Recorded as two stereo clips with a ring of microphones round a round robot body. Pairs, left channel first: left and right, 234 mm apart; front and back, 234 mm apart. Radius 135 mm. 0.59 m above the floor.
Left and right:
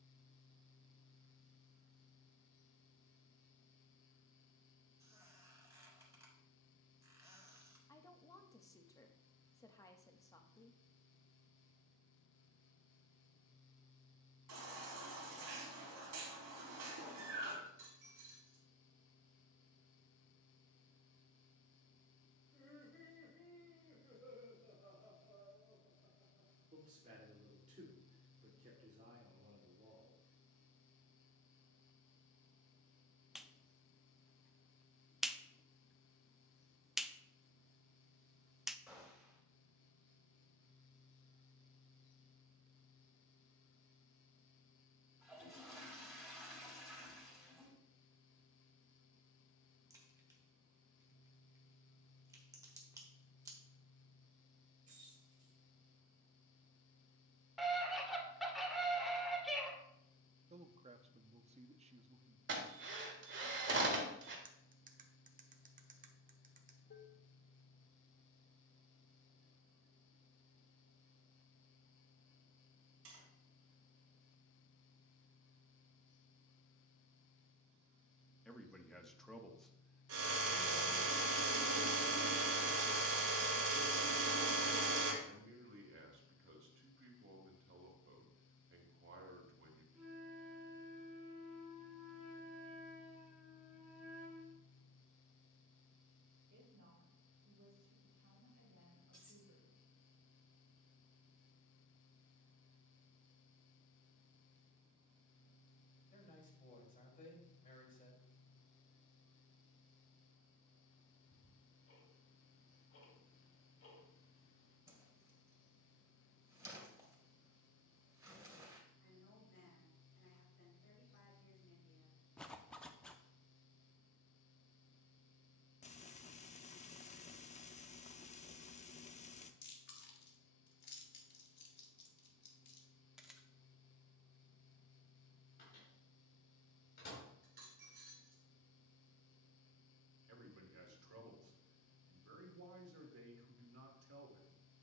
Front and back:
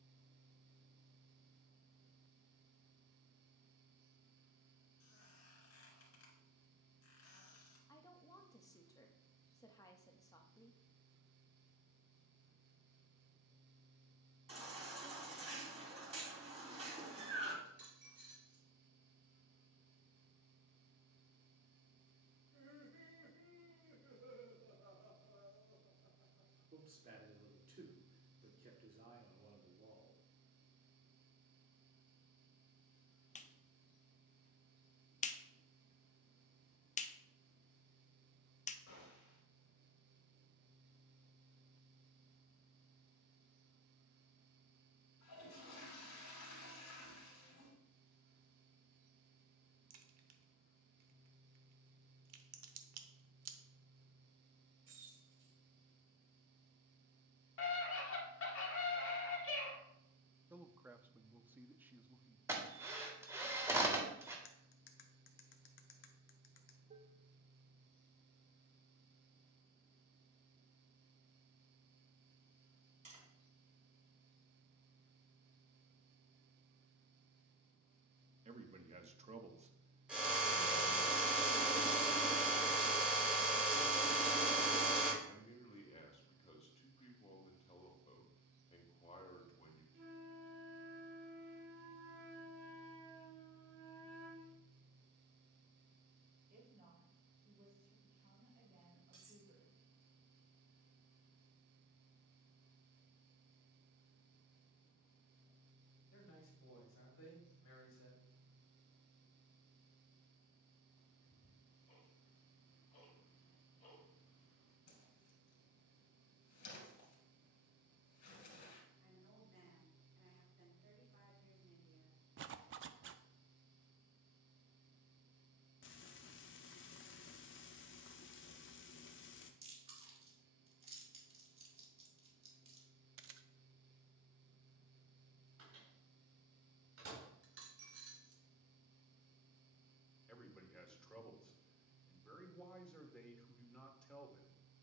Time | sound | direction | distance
5.0 | a squeak | 15° right | 2.5 m
7.9 | a woman speaking | 45° left | 0.9 m
14.5 | a baby crying | 115° right | 3 m
17.6 | a dropped coin | 135° right | 4.5 m
22.5 | laughter | 175° left | 3.5 m
26.7 | a man speaking | 140° right | 1.7 m
33.4 | a clap | straight ahead | 0.5 m
38.9 | a gunshot | 5° right | 3 m
45.2 | a toilet flushing | straight ahead | 3 m
49.9 | a crack | 170° right | 1.0 m
54.9 | keys jangling | 150° right | 2.5 m
57.6 | a scream | straight ahead | 2.0 m
60.5 | a man speaking | 105° right | 0.6 m
62.5 | a drill | 105° right | 1.9 m
64.5 | cutlery clinking | 35° right | 0.9 m
66.9 | dishes clattering | 125° left | 0.6 m
73.0 | tapping | 120° right | 4.5 m
78.5 | a man speaking | 175° left | 0.9 m
80.1 | a drill | 95° right | 2.5 m
85.2 | a man speaking | 60° right | 2.0 m
89.9 | a flute | 175° right | 2 m
96.5 | a woman speaking | 135° right | 4 m
99.1 | cutlery clinking | 175° left | 4.5 m
106.1 | a man speaking | 35° left | 2.5 m
111.0 | ticking | 65° left | 3 m
114.9 | a whoosh | 10° right | 2.5 m
119.0 | a woman speaking | 130° left | 2.5 m
122.4 | a zipper | 175° left | 0.5 m
125.8 | frying | 30° left | 0.6 m
129.6 | chewing | 120° left | 1.6 m
133.2 | a camera shutter | straight behind | 0.6 m
135.6 | a microwave | 145° left | 3.5 m
137.4 | a dropped coin | 150° right | 1.7 m
140.3 | a man speaking | 85° right | 1.7 m